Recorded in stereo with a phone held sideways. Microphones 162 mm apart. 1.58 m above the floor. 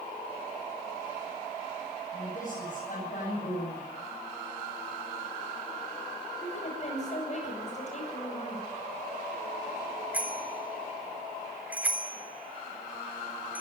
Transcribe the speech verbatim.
This is Abdul. Who could have been so wicked as to take your life?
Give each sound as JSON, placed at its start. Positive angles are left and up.
{"t": 2.1, "sound": "a woman speaking", "side_deg": 50, "distance_m": 9.0}
{"t": 6.4, "sound": "a woman speaking", "side_deg": 45, "distance_m": 9.0}
{"t": 10.1, "sound": "a bicycle bell", "side_deg": -10, "distance_m": 3.0}